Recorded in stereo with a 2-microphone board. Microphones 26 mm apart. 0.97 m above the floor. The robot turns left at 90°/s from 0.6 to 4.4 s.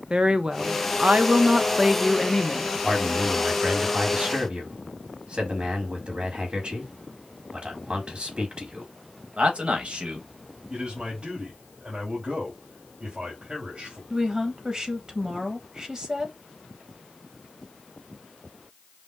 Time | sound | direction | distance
0.1 | a woman speaking | 40° right | 0.5 m
2.8 | a man speaking | 20° left | 2.0 m
9.4 | a man speaking | 50° right (ahead or behind) | 1.2 m
10.7 | a man speaking | 55° right (ahead or behind) | 2 m
14.1 | a woman speaking | 35° right (ahead or behind) | 1.3 m